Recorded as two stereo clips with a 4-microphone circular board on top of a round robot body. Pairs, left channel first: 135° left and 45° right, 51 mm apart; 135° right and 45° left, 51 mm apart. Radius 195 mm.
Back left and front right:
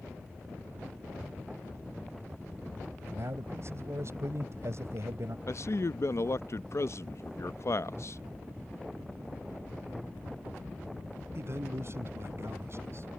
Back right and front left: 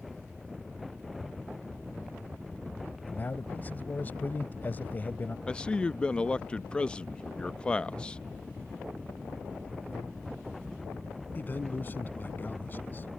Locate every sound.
3.1 s a man speaking: 80° right
5.5 s a man speaking: 155° left
11.3 s a man speaking: 80° right